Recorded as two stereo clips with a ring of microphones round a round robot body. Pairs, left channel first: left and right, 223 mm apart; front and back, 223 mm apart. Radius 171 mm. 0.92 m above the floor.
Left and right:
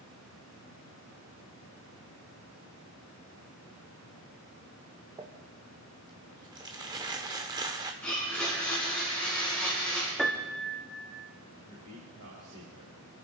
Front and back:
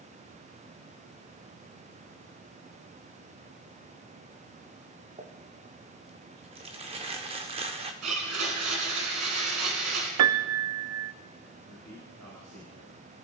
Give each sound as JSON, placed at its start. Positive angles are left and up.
{"t": 5.2, "sound": "crumpling", "azimuth_deg": -150, "distance_m": 0.5}
{"t": 8.0, "sound": "a blender", "azimuth_deg": 175, "distance_m": 3.5}
{"t": 10.2, "sound": "a piano", "azimuth_deg": 180, "distance_m": 0.6}
{"t": 11.7, "sound": "a man speaking", "azimuth_deg": -145, "distance_m": 4.0}